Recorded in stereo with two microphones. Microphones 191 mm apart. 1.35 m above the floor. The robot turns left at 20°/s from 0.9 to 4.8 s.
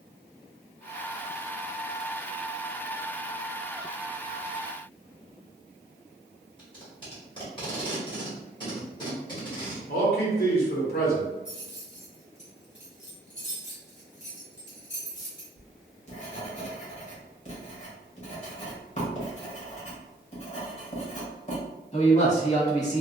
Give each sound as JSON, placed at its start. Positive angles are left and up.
{"t": 6.6, "sound": "tape being pulled", "side_deg": 25, "distance_m": 1.4}
{"t": 9.9, "sound": "a man speaking", "side_deg": 55, "distance_m": 1.0}
{"t": 11.4, "sound": "keys jangling", "side_deg": 65, "distance_m": 1.3}
{"t": 15.6, "sound": "writing", "side_deg": 40, "distance_m": 1.1}
{"t": 21.9, "sound": "a man speaking", "side_deg": 40, "distance_m": 1.5}